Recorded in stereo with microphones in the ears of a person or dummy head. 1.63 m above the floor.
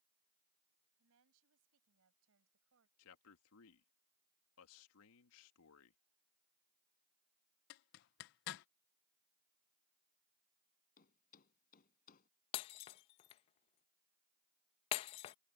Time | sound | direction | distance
1.0 | a woman speaking | 90° right | ?
3.0 | a man speaking | 75° left (ahead or behind) | ?
7.7 | a zipper | 50° left (ahead or behind) | ?
11.0 | a thud | 45° left (ahead or behind) | ?
12.5 | breaking glass | 30° left (ahead or behind) | ?